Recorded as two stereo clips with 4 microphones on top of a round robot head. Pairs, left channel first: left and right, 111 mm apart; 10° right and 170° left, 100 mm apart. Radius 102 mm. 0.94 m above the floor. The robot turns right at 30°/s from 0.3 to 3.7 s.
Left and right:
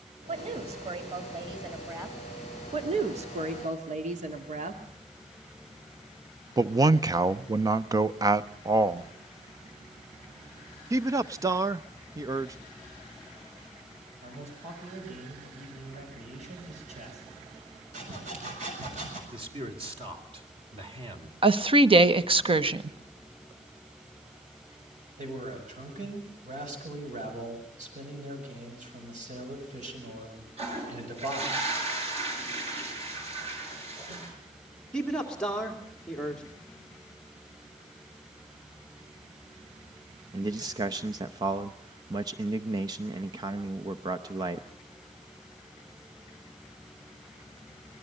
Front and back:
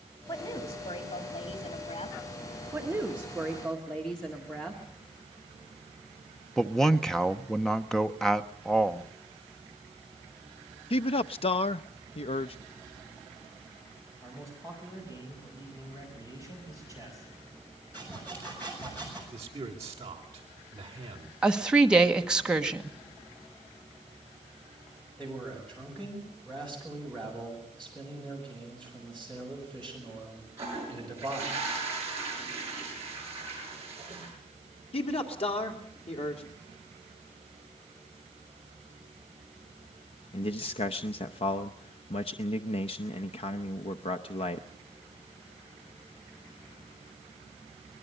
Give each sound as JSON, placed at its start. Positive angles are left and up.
{"t": 0.3, "sound": "a woman speaking", "azimuth_deg": -80, "distance_m": 2.5}
{"t": 2.7, "sound": "a woman speaking", "azimuth_deg": -125, "distance_m": 1.9}
{"t": 6.6, "sound": "a man speaking", "azimuth_deg": -90, "distance_m": 0.8}
{"t": 10.9, "sound": "a man speaking", "azimuth_deg": -30, "distance_m": 0.5}
{"t": 14.2, "sound": "a man speaking", "azimuth_deg": -70, "distance_m": 5.5}
{"t": 17.9, "sound": "sawing", "azimuth_deg": -85, "distance_m": 6.5}
{"t": 19.3, "sound": "a man speaking", "azimuth_deg": -130, "distance_m": 3.0}
{"t": 21.4, "sound": "a woman speaking", "azimuth_deg": -110, "distance_m": 1.2}
{"t": 25.2, "sound": "a man speaking", "azimuth_deg": -90, "distance_m": 7.5}
{"t": 30.6, "sound": "a toilet flushing", "azimuth_deg": -120, "distance_m": 8.0}
{"t": 34.9, "sound": "a man speaking", "azimuth_deg": 5, "distance_m": 2.5}
{"t": 40.3, "sound": "a man speaking", "azimuth_deg": -35, "distance_m": 0.7}